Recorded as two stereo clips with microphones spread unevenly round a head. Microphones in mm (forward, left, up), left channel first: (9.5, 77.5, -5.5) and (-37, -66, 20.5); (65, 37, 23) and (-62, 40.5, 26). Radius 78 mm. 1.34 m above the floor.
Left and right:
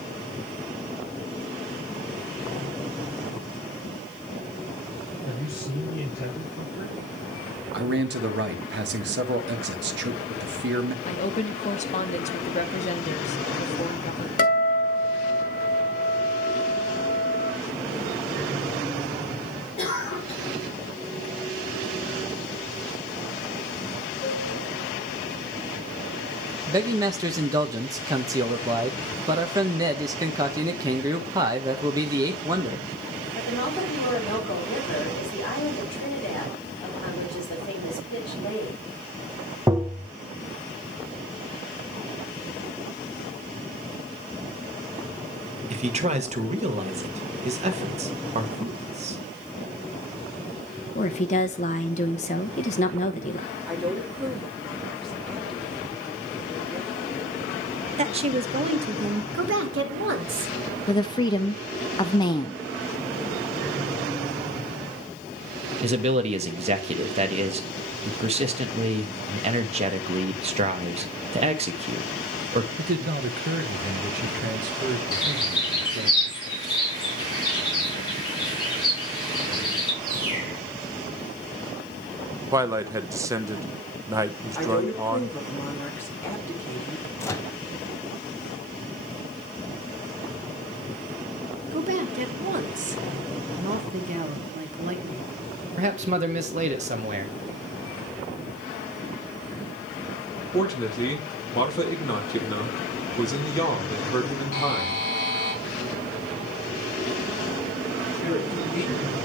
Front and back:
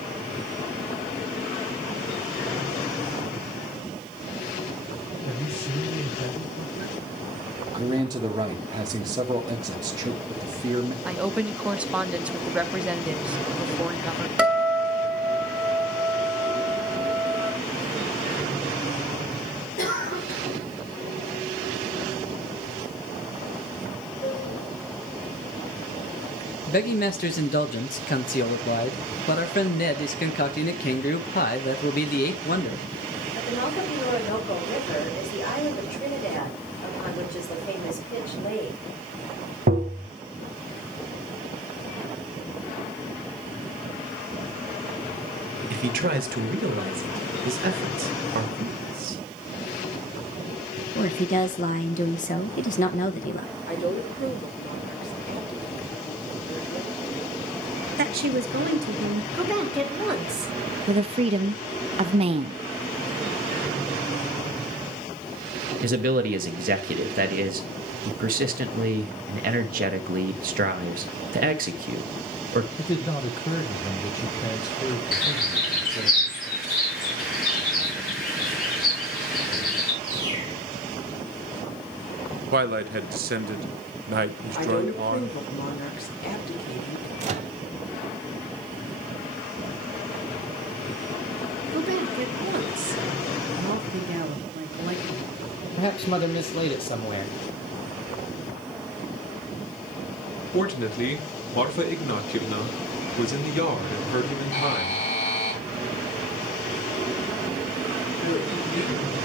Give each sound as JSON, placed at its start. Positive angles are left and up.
{"t": 5.2, "sound": "a man speaking", "azimuth_deg": 40, "distance_m": 5.0}
{"t": 7.7, "sound": "a man speaking", "azimuth_deg": -115, "distance_m": 1.2}
{"t": 11.1, "sound": "a woman speaking", "azimuth_deg": 100, "distance_m": 0.7}
{"t": 14.4, "sound": "a guitar", "azimuth_deg": 95, "distance_m": 1.4}
{"t": 19.8, "sound": "a cough", "azimuth_deg": 15, "distance_m": 4.5}
{"t": 24.2, "sound": "a piano", "azimuth_deg": 20, "distance_m": 6.0}
{"t": 26.7, "sound": "a man speaking", "azimuth_deg": -40, "distance_m": 1.0}
{"t": 33.4, "sound": "a woman speaking", "azimuth_deg": 5, "distance_m": 5.5}
{"t": 39.7, "sound": "tapping", "azimuth_deg": 175, "distance_m": 0.7}
{"t": 45.7, "sound": "a man speaking", "azimuth_deg": -155, "distance_m": 1.3}
{"t": 51.0, "sound": "a woman speaking", "azimuth_deg": 20, "distance_m": 1.0}
{"t": 53.7, "sound": "a woman speaking", "azimuth_deg": -15, "distance_m": 2.5}
{"t": 58.0, "sound": "a woman speaking", "azimuth_deg": -160, "distance_m": 0.9}
{"t": 59.3, "sound": "a woman speaking", "azimuth_deg": -95, "distance_m": 1.7}
{"t": 60.9, "sound": "a woman speaking", "azimuth_deg": 140, "distance_m": 0.5}
{"t": 65.8, "sound": "a man speaking", "azimuth_deg": -160, "distance_m": 0.9}
{"t": 72.8, "sound": "a man speaking", "azimuth_deg": -70, "distance_m": 1.2}
{"t": 75.1, "sound": "a bird", "azimuth_deg": 5, "distance_m": 3.5}
{"t": 80.0, "sound": "a bird", "azimuth_deg": -70, "distance_m": 2.5}
{"t": 82.5, "sound": "a man speaking", "azimuth_deg": -175, "distance_m": 0.7}
{"t": 84.5, "sound": "a woman speaking", "azimuth_deg": -5, "distance_m": 2.0}
{"t": 87.2, "sound": "a microwave", "azimuth_deg": 145, "distance_m": 0.7}
{"t": 91.7, "sound": "a woman speaking", "azimuth_deg": -150, "distance_m": 1.1}
{"t": 95.8, "sound": "a man speaking", "azimuth_deg": -60, "distance_m": 1.0}
{"t": 100.5, "sound": "a man speaking", "azimuth_deg": 5, "distance_m": 1.9}
{"t": 104.5, "sound": "a buzzer", "azimuth_deg": 30, "distance_m": 3.0}
{"t": 108.2, "sound": "a woman speaking", "azimuth_deg": 30, "distance_m": 4.0}